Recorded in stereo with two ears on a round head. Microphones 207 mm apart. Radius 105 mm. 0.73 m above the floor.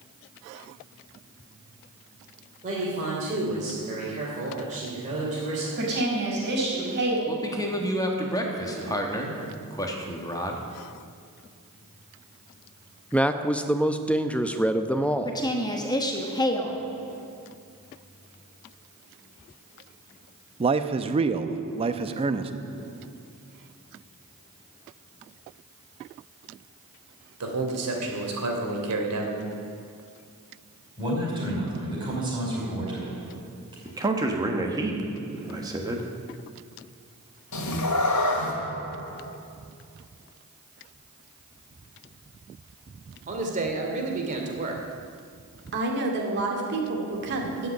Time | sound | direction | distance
2.6 | a man speaking | 35° right (ahead or behind) | 3 m
5.8 | a woman speaking | 45° right (ahead or behind) | 5 m
7.3 | a man speaking | 15° left (ahead or behind) | 1.5 m
13.1 | a man speaking | 5° left (ahead or behind) | 0.6 m
15.2 | a woman speaking | 15° left (ahead or behind) | 0.9 m
20.6 | a man speaking | 25° right (ahead or behind) | 0.6 m
27.4 | a man speaking | 75° right (ahead or behind) | 3 m
31.0 | a man speaking | 20° right (ahead or behind) | 5.5 m
33.9 | a man speaking | 15° right (ahead or behind) | 1.3 m
37.5 | a cat meowing | 80° left | 1.9 m
43.3 | a man speaking | 30° right (ahead or behind) | 2 m
45.7 | a woman speaking | 45° right (ahead or behind) | 2.5 m